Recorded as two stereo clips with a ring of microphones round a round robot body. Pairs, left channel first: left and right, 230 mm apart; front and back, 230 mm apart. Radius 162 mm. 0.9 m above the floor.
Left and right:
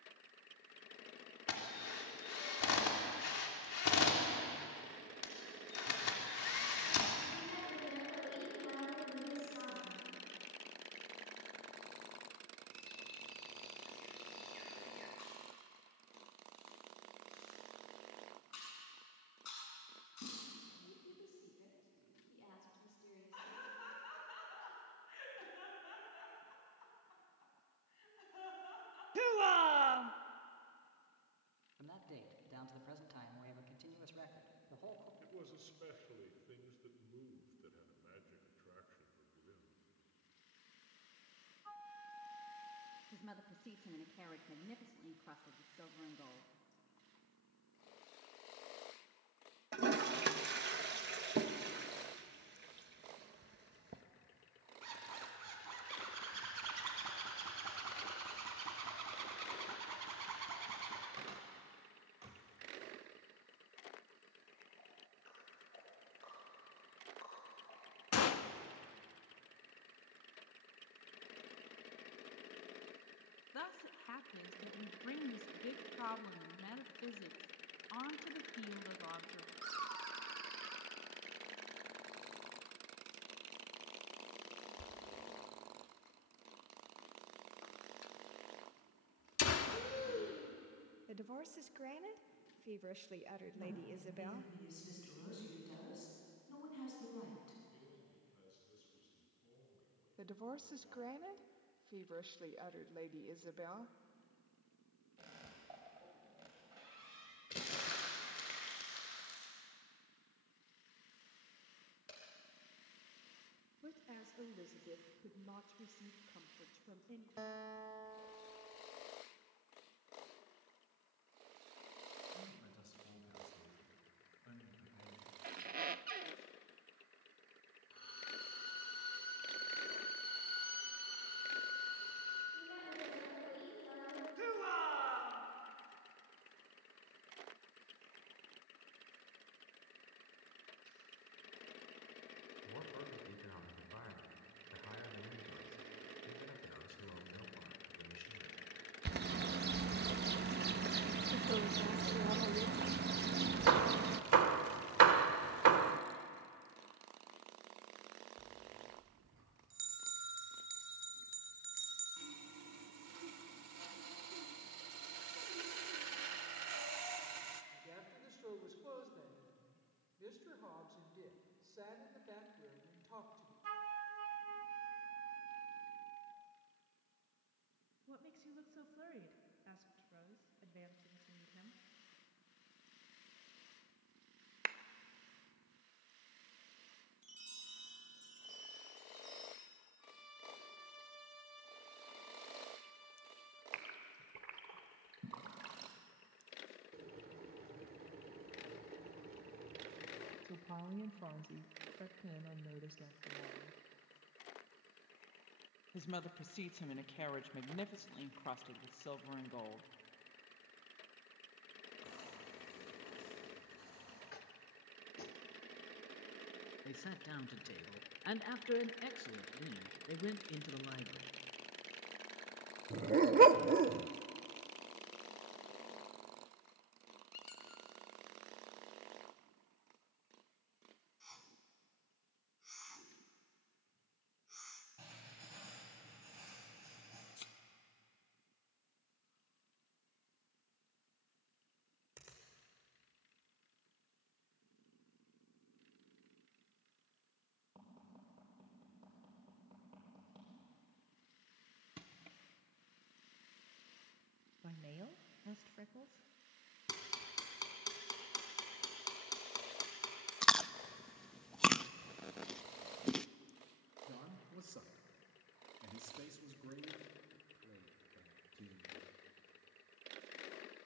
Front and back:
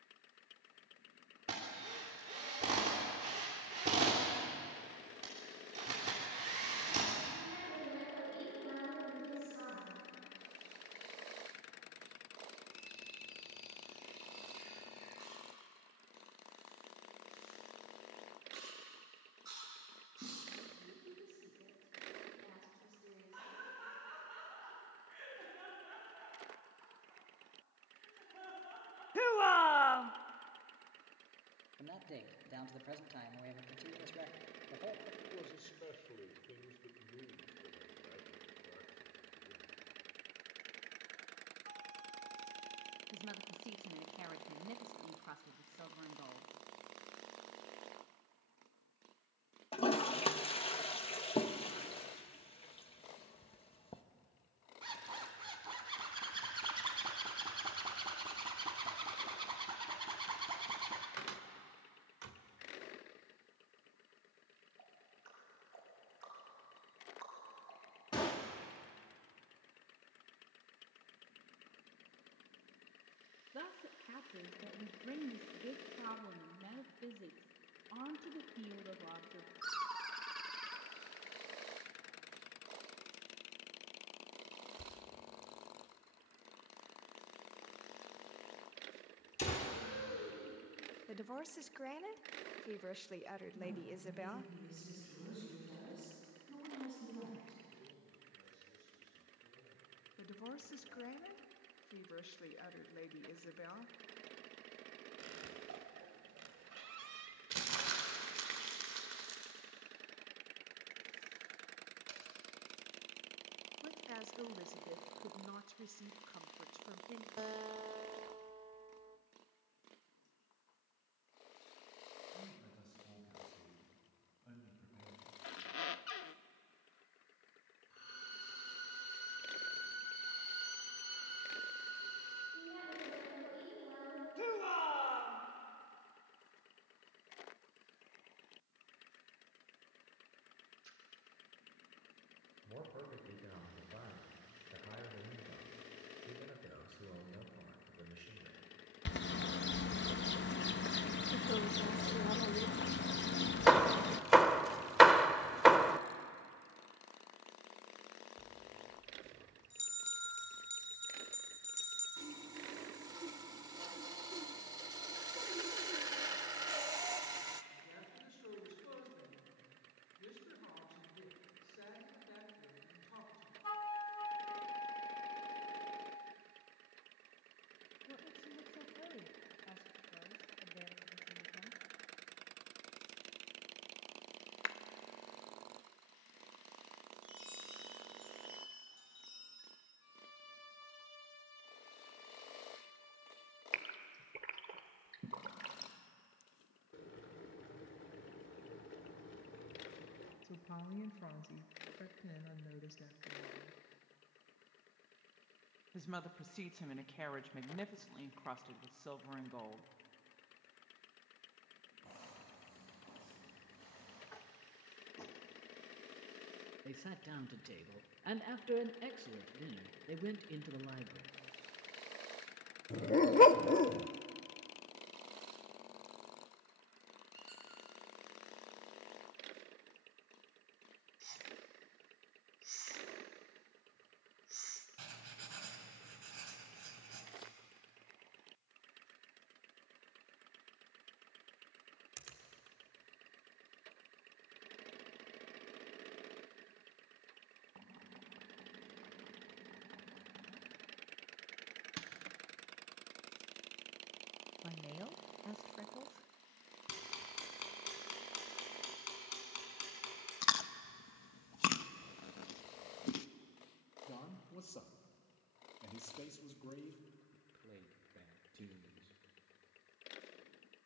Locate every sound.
1.5 s a drill: 110° left, 3 m
7.3 s a woman speaking: 60° left, 9.5 m
12.7 s a bird: 5° left, 9 m
15.2 s chewing: 100° left, 9 m
20.6 s a woman speaking: 125° left, 3 m
23.3 s laughter: 95° left, 7.5 m
29.1 s a shout: 75° right, 0.5 m
31.8 s a man speaking: 130° right, 1.9 m
35.2 s a man speaking: 65° right, 3 m
41.6 s a flute: 170° right, 0.6 m
43.1 s a woman speaking: straight behind, 0.7 m
49.7 s a toilet flushing: 60° right, 1.3 m
54.8 s a zipper: 110° right, 3.5 m
61.2 s a cupboard door: 165° right, 1.8 m
64.8 s ticking: 150° left, 6 m
68.1 s a gunshot: 80° left, 1.0 m
73.5 s a woman speaking: 110° left, 0.8 m
79.6 s laughter: 90° right, 3 m
84.8 s a door slam: 70° left, 1.3 m
89.6 s breathing: 35° left, 3 m
91.1 s a woman speaking: 90° right, 0.8 m
93.5 s a woman speaking: 85° left, 9.5 m
97.7 s a man speaking: 80° left, 9.5 m
100.2 s a woman speaking: 20° right, 1.1 m
105.2 s a squeak: 165° right, 2 m
107.5 s crumpling: 155° left, 3 m
113.8 s a woman speaking: 155° right, 1.0 m
117.4 s a guitar: 145° right, 0.6 m
122.3 s a man speaking: 90° left, 4 m
125.4 s a squeak: 30° right, 0.5 m
127.9 s a violin: 25° left, 7.5 m
132.5 s a woman speaking: 105° left, 7 m
134.4 s a shout: 65° right, 4 m
140.8 s a splash: 155° right, 3 m
142.6 s a man speaking: 110° left, 3 m
149.1 s a bird: 40° right, 0.7 m
153.7 s hammering: 90° right, 1.1 m
158.4 s a bell: 60° right, 4 m
162.2 s sawing: 105° right, 1.2 m
167.7 s a woman speaking: 15° right, 3.5 m
173.6 s a flute: 70° right, 1.0 m
178.1 s a woman speaking: 65° right, 1.3 m
184.7 s a clap: 35° right, 0.7 m
187.2 s a chime: 30° right, 6.5 m
190.0 s a violin: 5° right, 4 m
193.7 s a gasp: 125° right, 1.5 m
196.9 s boiling: 35° right, 2.5 m
200.4 s a woman speaking: 25° right, 1.0 m
205.9 s a woman speaking: 85° left, 0.6 m
212.0 s writing: 75° left, 7.5 m
214.3 s tapping: 75° left, 1.0 m
216.8 s a man speaking: 125° left, 0.6 m
222.9 s a dog barking: 45° right, 0.8 m
227.3 s a squeak: 100° left, 1.9 m
231.2 s a whoosh: straight behind, 1.0 m
235.0 s writing: 170° right, 3.5 m
237.4 s a thud: 70° left, 1.4 m
242.2 s a finger snap: 170° right, 2.0 m
247.8 s tapping: 165° right, 3.5 m
252.0 s crushing: 160° right, 0.6 m
254.6 s a woman speaking: 95° right, 0.6 m
256.9 s ticking: 15° left, 3.5 m
260.4 s chewing: 5° left, 0.6 m
264.1 s a man speaking: 60° right, 1.8 m
267.3 s a man speaking: 140° right, 1.4 m